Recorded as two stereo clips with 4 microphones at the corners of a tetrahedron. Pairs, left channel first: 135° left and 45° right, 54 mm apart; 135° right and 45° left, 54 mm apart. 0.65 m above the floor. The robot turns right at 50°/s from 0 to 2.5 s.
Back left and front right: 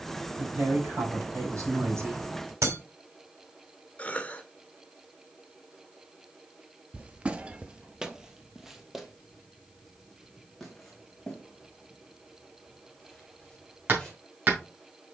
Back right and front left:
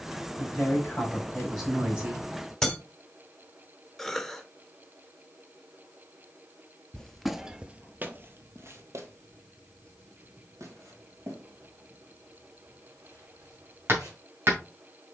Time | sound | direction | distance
0.4 | a woman speaking | 105° right | 4 m
2.6 | breaking glass | 55° right | 1.8 m
4.0 | a cough | 145° left | 1.1 m
6.9 | footsteps | 75° right | 0.7 m
13.9 | hammering | straight ahead | 3 m